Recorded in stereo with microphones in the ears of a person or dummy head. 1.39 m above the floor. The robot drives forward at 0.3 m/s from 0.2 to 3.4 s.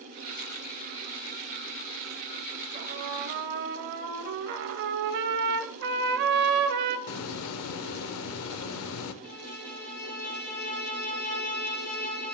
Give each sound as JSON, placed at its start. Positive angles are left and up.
{"t": 2.7, "sound": "a trumpet", "side_deg": -45, "distance_m": 0.6}
{"t": 7.1, "sound": "a hiss", "side_deg": 75, "distance_m": 0.6}
{"t": 9.2, "sound": "a violin", "side_deg": 40, "distance_m": 0.9}